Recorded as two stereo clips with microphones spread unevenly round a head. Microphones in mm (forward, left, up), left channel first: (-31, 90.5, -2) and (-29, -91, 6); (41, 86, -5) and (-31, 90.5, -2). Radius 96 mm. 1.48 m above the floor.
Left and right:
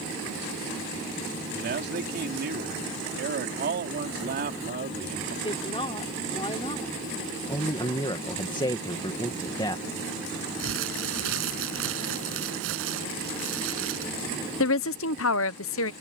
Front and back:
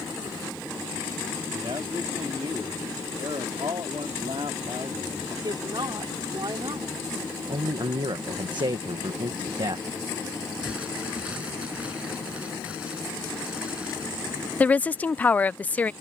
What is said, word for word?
And as they came nearer, Eric all at once laughed loudly. If not, why not? Only a miracle had saved him from instant death. The resisting power of the Syrian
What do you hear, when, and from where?
1.6 s a man speaking: 125° right
5.4 s a woman speaking: 155° left
7.5 s a man speaking: 160° left
10.6 s crumpling: 100° right
14.6 s a woman speaking: 65° left